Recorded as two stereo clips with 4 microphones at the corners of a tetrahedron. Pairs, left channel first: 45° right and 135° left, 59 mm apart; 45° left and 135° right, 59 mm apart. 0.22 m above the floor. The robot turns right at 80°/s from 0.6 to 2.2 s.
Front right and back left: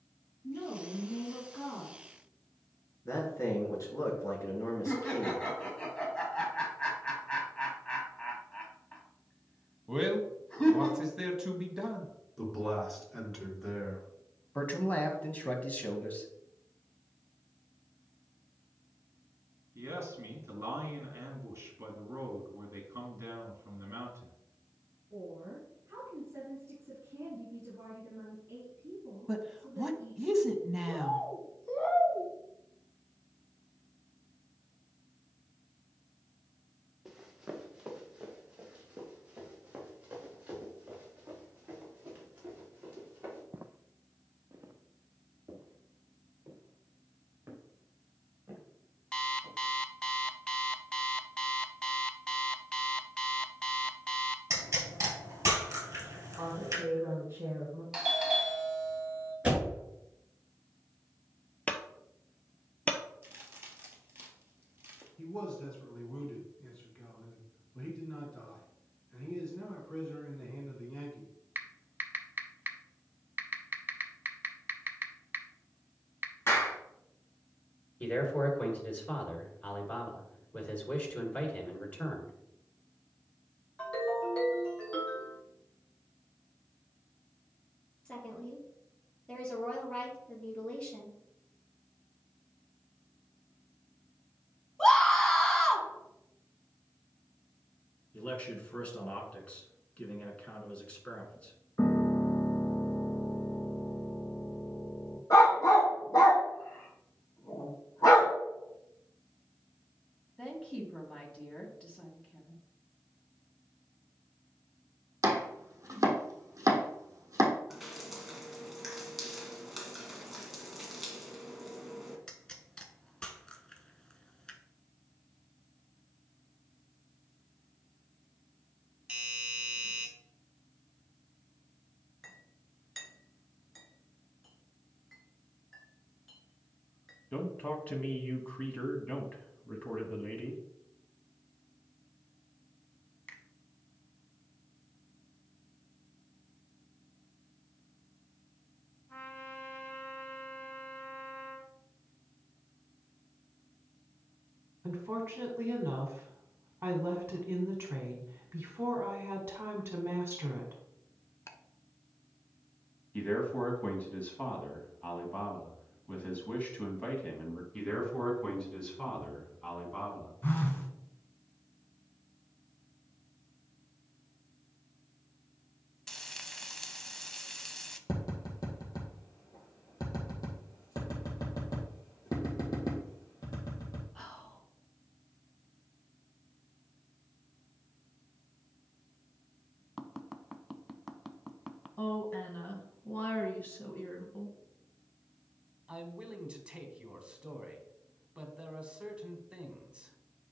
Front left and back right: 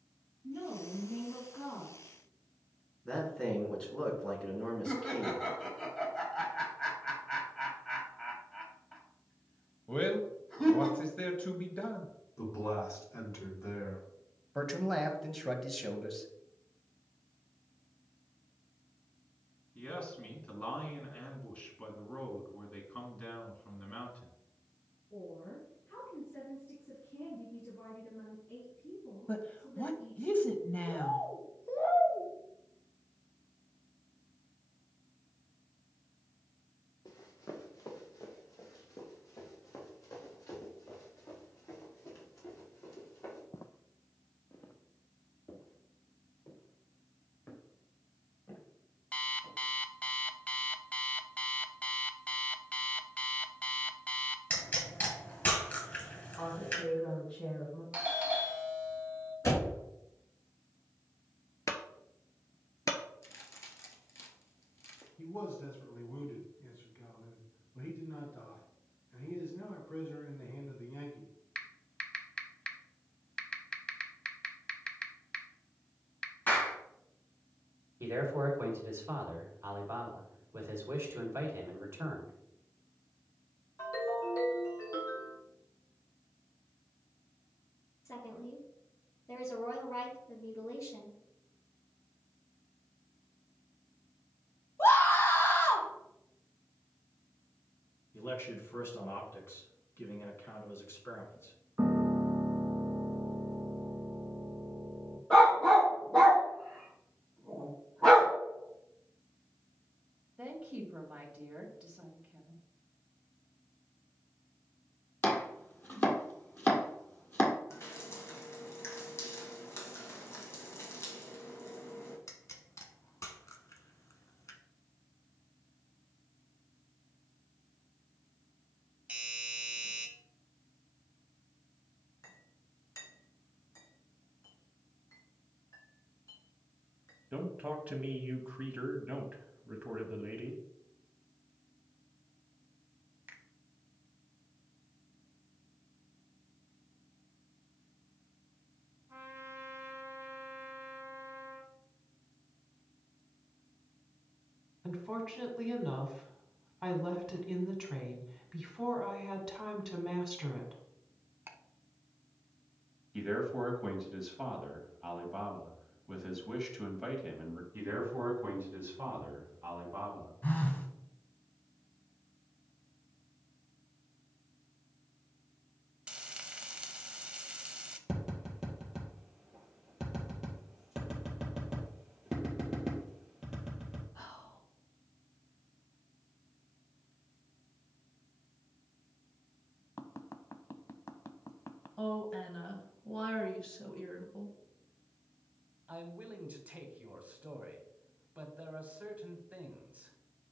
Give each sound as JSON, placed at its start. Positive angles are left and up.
{"t": 0.4, "sound": "a woman speaking", "azimuth_deg": -85, "distance_m": 3.0}
{"t": 3.0, "sound": "a man speaking", "azimuth_deg": -25, "distance_m": 3.0}
{"t": 4.8, "sound": "laughter", "azimuth_deg": -10, "distance_m": 1.6}
{"t": 9.9, "sound": "a man speaking", "azimuth_deg": 75, "distance_m": 1.1}
{"t": 12.4, "sound": "a man speaking", "azimuth_deg": 45, "distance_m": 3.0}
{"t": 14.6, "sound": "a man speaking", "azimuth_deg": -40, "distance_m": 1.2}
{"t": 19.8, "sound": "a man speaking", "azimuth_deg": 105, "distance_m": 3.0}
{"t": 25.1, "sound": "a woman speaking", "azimuth_deg": 95, "distance_m": 4.0}
{"t": 29.3, "sound": "a woman speaking", "azimuth_deg": 65, "distance_m": 1.0}
{"t": 30.9, "sound": "a bird", "azimuth_deg": 15, "distance_m": 1.1}
{"t": 37.0, "sound": "running footsteps", "azimuth_deg": 50, "distance_m": 1.4}
{"t": 43.5, "sound": "footsteps", "azimuth_deg": 75, "distance_m": 0.5}
{"t": 49.1, "sound": "an alarm clock", "azimuth_deg": 10, "distance_m": 0.5}
{"t": 54.5, "sound": "a pop", "azimuth_deg": 100, "distance_m": 2.5}
{"t": 56.4, "sound": "a woman speaking", "azimuth_deg": 100, "distance_m": 2.0}
{"t": 57.9, "sound": "a doorbell", "azimuth_deg": -160, "distance_m": 1.6}
{"t": 59.4, "sound": "a door slam", "azimuth_deg": 65, "distance_m": 2.5}
{"t": 61.7, "sound": "a clunk", "azimuth_deg": 20, "distance_m": 0.9}
{"t": 63.2, "sound": "a crack", "azimuth_deg": 85, "distance_m": 1.7}
{"t": 65.2, "sound": "a man speaking", "azimuth_deg": 25, "distance_m": 2.0}
{"t": 71.5, "sound": "typing on a keyboard", "azimuth_deg": 110, "distance_m": 1.0}
{"t": 76.5, "sound": "a clap", "azimuth_deg": -10, "distance_m": 2.5}
{"t": 78.0, "sound": "a man speaking", "azimuth_deg": -100, "distance_m": 2.5}
{"t": 83.8, "sound": "a ringtone", "azimuth_deg": 25, "distance_m": 3.5}
{"t": 88.0, "sound": "a woman speaking", "azimuth_deg": 25, "distance_m": 4.0}
{"t": 94.8, "sound": "a scream", "azimuth_deg": 30, "distance_m": 1.3}
{"t": 98.1, "sound": "a man speaking", "azimuth_deg": 15, "distance_m": 2.0}
{"t": 101.8, "sound": "a piano", "azimuth_deg": -90, "distance_m": 1.1}
{"t": 105.3, "sound": "a dog barking", "azimuth_deg": -30, "distance_m": 2.5}
{"t": 110.4, "sound": "a woman speaking", "azimuth_deg": -100, "distance_m": 1.6}
{"t": 115.2, "sound": "chopping", "azimuth_deg": 100, "distance_m": 1.6}
{"t": 117.7, "sound": "dripping", "azimuth_deg": 50, "distance_m": 1.7}
{"t": 122.3, "sound": "a pop", "azimuth_deg": 30, "distance_m": 1.0}
{"t": 129.1, "sound": "a doorbell", "azimuth_deg": -175, "distance_m": 1.5}
{"t": 132.2, "sound": "a clink", "azimuth_deg": 40, "distance_m": 2.0}
{"t": 137.3, "sound": "a man speaking", "azimuth_deg": -90, "distance_m": 1.1}
{"t": 143.3, "sound": "a finger snap", "azimuth_deg": -100, "distance_m": 1.0}
{"t": 149.1, "sound": "a trumpet", "azimuth_deg": -95, "distance_m": 1.6}
{"t": 154.8, "sound": "a woman speaking", "azimuth_deg": 135, "distance_m": 1.2}
{"t": 161.5, "sound": "ticking", "azimuth_deg": -85, "distance_m": 0.8}
{"t": 163.1, "sound": "a man speaking", "azimuth_deg": -55, "distance_m": 1.6}
{"t": 167.7, "sound": "a man speaking", "azimuth_deg": -120, "distance_m": 2.0}
{"t": 170.4, "sound": "a phone buzzing", "azimuth_deg": -5, "distance_m": 1.1}
{"t": 176.1, "sound": "frying", "azimuth_deg": -115, "distance_m": 0.6}
{"t": 178.1, "sound": "tapping", "azimuth_deg": -50, "distance_m": 2.0}
{"t": 184.2, "sound": "whispering", "azimuth_deg": 40, "distance_m": 4.0}
{"t": 190.0, "sound": "tapping", "azimuth_deg": 45, "distance_m": 0.5}
{"t": 192.0, "sound": "a woman speaking", "azimuth_deg": -20, "distance_m": 1.6}
{"t": 195.9, "sound": "a man speaking", "azimuth_deg": -170, "distance_m": 1.2}